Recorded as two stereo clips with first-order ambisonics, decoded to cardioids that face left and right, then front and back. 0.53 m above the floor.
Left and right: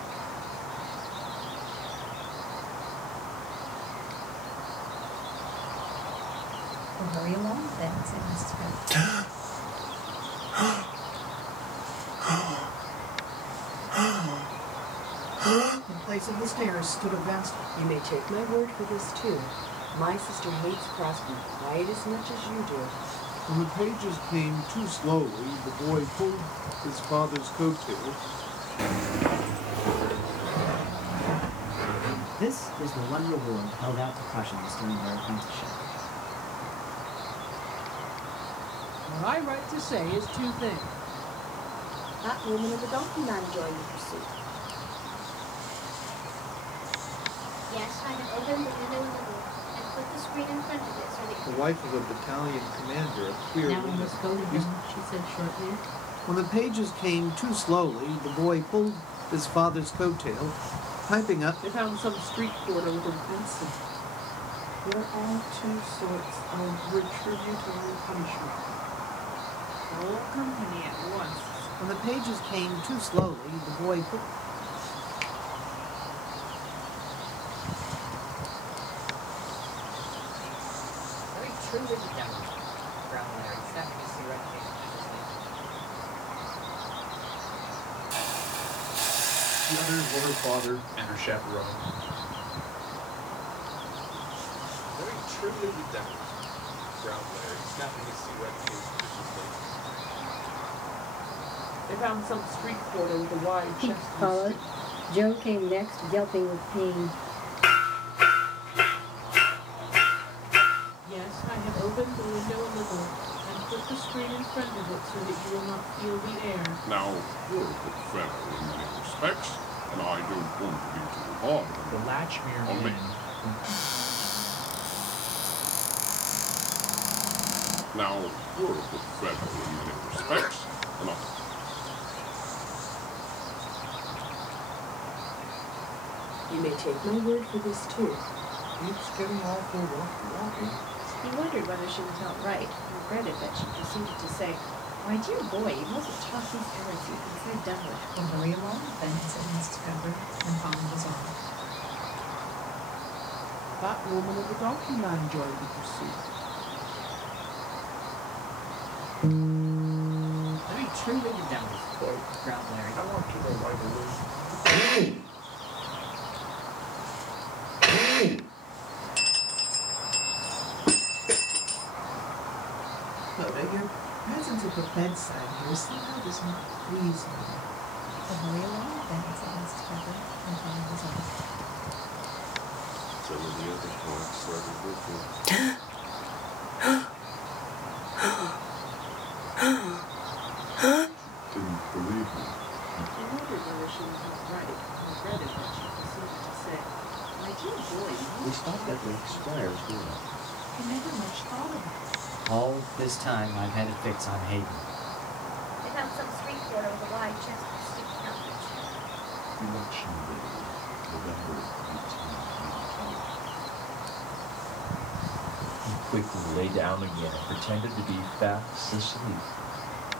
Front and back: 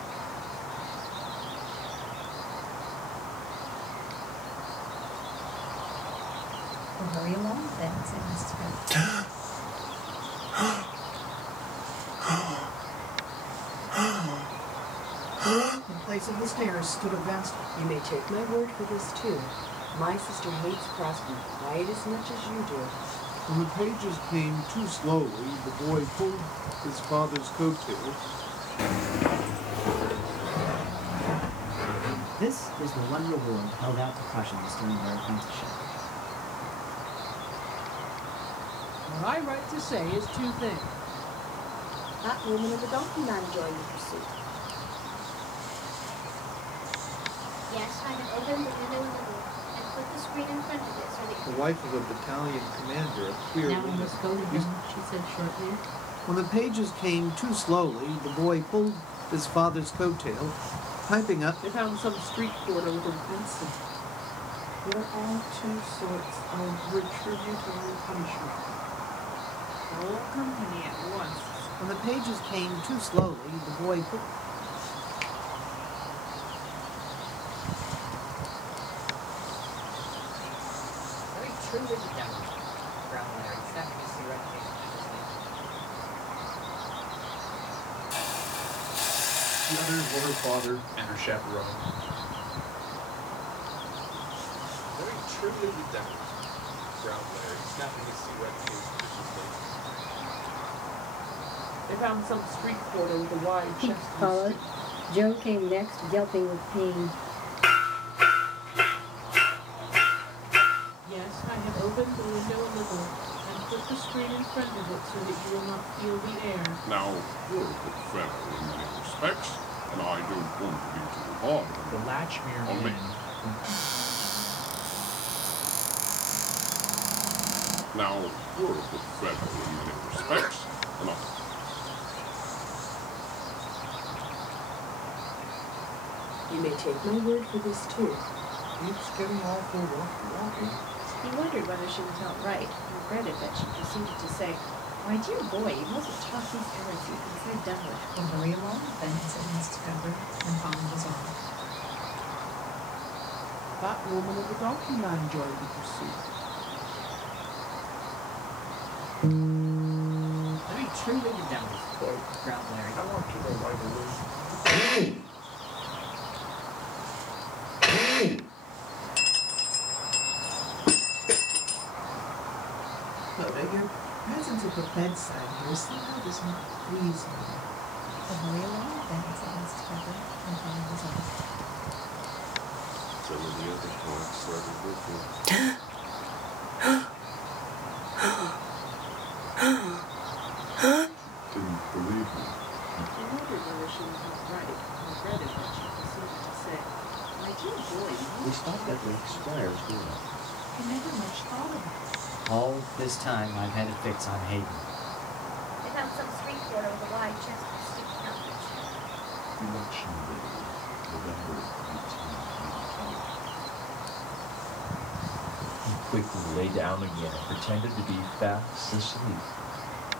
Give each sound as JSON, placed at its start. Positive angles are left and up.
{"t": 7.0, "sound": "a woman speaking", "azimuth_deg": -95, "distance_m": 2.0}
{"t": 8.9, "sound": "a gasp", "azimuth_deg": -130, "distance_m": 2.0}
{"t": 15.9, "sound": "a woman speaking", "azimuth_deg": -105, "distance_m": 2.5}
{"t": 17.8, "sound": "a woman speaking", "azimuth_deg": -110, "distance_m": 1.6}
{"t": 23.5, "sound": "a man speaking", "azimuth_deg": 110, "distance_m": 0.6}
{"t": 28.8, "sound": "footsteps", "azimuth_deg": -10, "distance_m": 0.6}
{"t": 32.4, "sound": "a man speaking", "azimuth_deg": 130, "distance_m": 1.1}
{"t": 39.1, "sound": "a woman speaking", "azimuth_deg": -100, "distance_m": 0.7}
{"t": 42.2, "sound": "a woman speaking", "azimuth_deg": 5, "distance_m": 1.0}
{"t": 47.7, "sound": "a woman speaking", "azimuth_deg": -150, "distance_m": 2.5}
{"t": 51.5, "sound": "a man speaking", "azimuth_deg": 95, "distance_m": 0.7}
{"t": 53.6, "sound": "a woman speaking", "azimuth_deg": 160, "distance_m": 1.6}
{"t": 56.3, "sound": "a man speaking", "azimuth_deg": 55, "distance_m": 0.6}
{"t": 61.6, "sound": "a woman speaking", "azimuth_deg": -15, "distance_m": 0.9}
{"t": 63.3, "sound": "a woman speaking", "azimuth_deg": -95, "distance_m": 1.7}
{"t": 69.9, "sound": "a woman speaking", "azimuth_deg": -75, "distance_m": 1.4}
{"t": 71.8, "sound": "a man speaking", "azimuth_deg": -120, "distance_m": 0.7}
{"t": 73.2, "sound": "a thud", "azimuth_deg": -175, "distance_m": 2.0}
{"t": 75.2, "sound": "a finger snap", "azimuth_deg": -115, "distance_m": 0.6}
{"t": 81.3, "sound": "a man speaking", "azimuth_deg": -120, "distance_m": 3.0}
{"t": 88.1, "sound": "a hiss", "azimuth_deg": -60, "distance_m": 0.9}
{"t": 89.7, "sound": "a man speaking", "azimuth_deg": -140, "distance_m": 1.6}
{"t": 95.0, "sound": "a man speaking", "azimuth_deg": -160, "distance_m": 2.0}
{"t": 101.9, "sound": "a woman speaking", "azimuth_deg": 155, "distance_m": 1.1}
{"t": 103.8, "sound": "a woman speaking", "azimuth_deg": 10, "distance_m": 0.8}
{"t": 107.6, "sound": "hammering", "azimuth_deg": 90, "distance_m": 0.7}
{"t": 111.0, "sound": "a woman speaking", "azimuth_deg": 170, "distance_m": 1.3}
{"t": 116.9, "sound": "a man speaking", "azimuth_deg": -130, "distance_m": 0.8}
{"t": 121.9, "sound": "a man speaking", "azimuth_deg": -105, "distance_m": 1.2}
{"t": 123.6, "sound": "a cupboard door", "azimuth_deg": 135, "distance_m": 0.8}
{"t": 127.9, "sound": "a man speaking", "azimuth_deg": -160, "distance_m": 0.9}
{"t": 130.2, "sound": "a sneeze", "azimuth_deg": 145, "distance_m": 0.8}
{"t": 136.5, "sound": "a woman speaking", "azimuth_deg": 20, "distance_m": 1.2}
{"t": 138.8, "sound": "a man speaking", "azimuth_deg": -170, "distance_m": 1.8}
{"t": 141.2, "sound": "a woman speaking", "azimuth_deg": -135, "distance_m": 1.6}
{"t": 148.2, "sound": "a woman speaking", "azimuth_deg": -125, "distance_m": 3.0}
{"t": 153.8, "sound": "a woman speaking", "azimuth_deg": -125, "distance_m": 0.7}
{"t": 159.2, "sound": "a guitar", "azimuth_deg": -175, "distance_m": 1.2}
{"t": 160.7, "sound": "a man speaking", "azimuth_deg": -120, "distance_m": 3.0}
{"t": 162.0, "sound": "a man speaking", "azimuth_deg": -55, "distance_m": 1.3}
{"t": 164.7, "sound": "a drill", "azimuth_deg": -90, "distance_m": 2.5}
{"t": 169.2, "sound": "a bell", "azimuth_deg": 0, "distance_m": 0.8}
{"t": 173.4, "sound": "a woman speaking", "azimuth_deg": -125, "distance_m": 3.0}
{"t": 178.3, "sound": "a woman speaking", "azimuth_deg": 100, "distance_m": 0.7}
{"t": 183.2, "sound": "a man speaking", "azimuth_deg": 170, "distance_m": 0.9}
{"t": 185.4, "sound": "a gasp", "azimuth_deg": 140, "distance_m": 0.6}
{"t": 191.2, "sound": "a man speaking", "azimuth_deg": -175, "distance_m": 1.4}
{"t": 193.2, "sound": "a woman speaking", "azimuth_deg": -15, "distance_m": 1.1}
{"t": 198.4, "sound": "a man speaking", "azimuth_deg": -140, "distance_m": 1.2}
{"t": 200.7, "sound": "a woman speaking", "azimuth_deg": 165, "distance_m": 1.7}
{"t": 202.5, "sound": "a man speaking", "azimuth_deg": -35, "distance_m": 1.4}
{"t": 205.8, "sound": "a woman speaking", "azimuth_deg": -140, "distance_m": 2.5}
{"t": 209.6, "sound": "a man speaking", "azimuth_deg": -70, "distance_m": 2.0}
{"t": 215.8, "sound": "a man speaking", "azimuth_deg": -100, "distance_m": 2.0}